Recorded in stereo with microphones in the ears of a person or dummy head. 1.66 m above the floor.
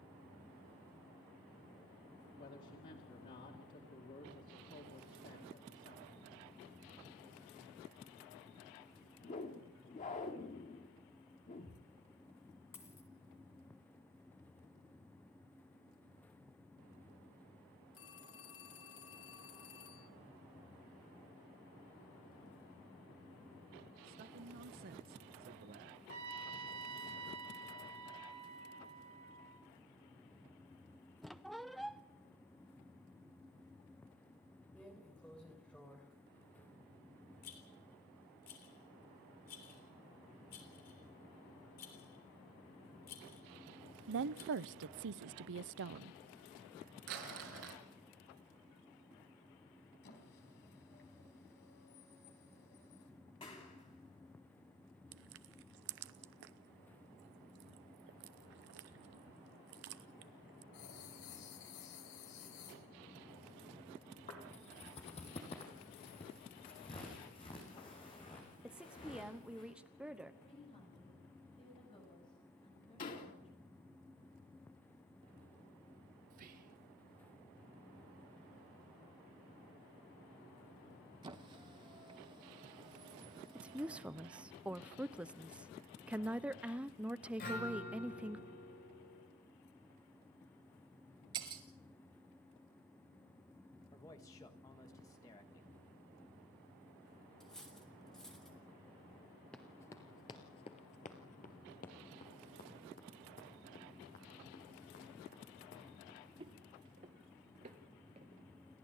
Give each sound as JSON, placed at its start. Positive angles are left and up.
{"t": 2.4, "sound": "a man speaking", "side_deg": 40, "distance_m": 2.5}
{"t": 9.2, "sound": "a whoosh", "side_deg": 40, "distance_m": 1.6}
{"t": 12.7, "sound": "a dropped coin", "side_deg": 15, "distance_m": 1.9}
{"t": 17.9, "sound": "a phone ringing", "side_deg": 70, "distance_m": 3.5}
{"t": 24.0, "sound": "a man speaking", "side_deg": -50, "distance_m": 1.0}
{"t": 26.1, "sound": "a trumpet", "side_deg": -55, "distance_m": 2.5}
{"t": 31.2, "sound": "a squeak", "side_deg": 0, "distance_m": 0.6}
{"t": 34.8, "sound": "a drawer", "side_deg": 10, "distance_m": 3.5}
{"t": 37.4, "sound": "a rattle", "side_deg": 50, "distance_m": 3.5}
{"t": 44.1, "sound": "a woman speaking", "side_deg": -60, "distance_m": 0.6}
{"t": 47.1, "sound": "crumpling", "side_deg": -70, "distance_m": 5.0}
{"t": 50.0, "sound": "a squeak", "side_deg": 60, "distance_m": 3.5}
{"t": 53.4, "sound": "a clap", "side_deg": 25, "distance_m": 3.0}
{"t": 55.1, "sound": "crushing", "side_deg": -60, "distance_m": 0.7}
{"t": 60.7, "sound": "writing", "side_deg": 60, "distance_m": 3.5}
{"t": 64.3, "sound": "footsteps", "side_deg": 35, "distance_m": 3.0}
{"t": 68.6, "sound": "a woman speaking", "side_deg": 0, "distance_m": 1.0}
{"t": 70.4, "sound": "a woman speaking", "side_deg": 25, "distance_m": 8.0}
{"t": 73.0, "sound": "a door slam", "side_deg": 40, "distance_m": 2.5}
{"t": 76.3, "sound": "whispering", "side_deg": -45, "distance_m": 1.9}
{"t": 81.2, "sound": "a squeak", "side_deg": -25, "distance_m": 0.9}
{"t": 83.5, "sound": "a woman speaking", "side_deg": -10, "distance_m": 0.6}
{"t": 87.4, "sound": "a guitar", "side_deg": 45, "distance_m": 1.9}
{"t": 91.3, "sound": "breaking glass", "side_deg": -25, "distance_m": 1.8}
{"t": 93.9, "sound": "a man speaking", "side_deg": 20, "distance_m": 1.5}
{"t": 97.4, "sound": "cutlery clinking", "side_deg": 5, "distance_m": 1.7}
{"t": 99.5, "sound": "running footsteps", "side_deg": 5, "distance_m": 1.7}
{"t": 106.4, "sound": "footsteps", "side_deg": -30, "distance_m": 2.5}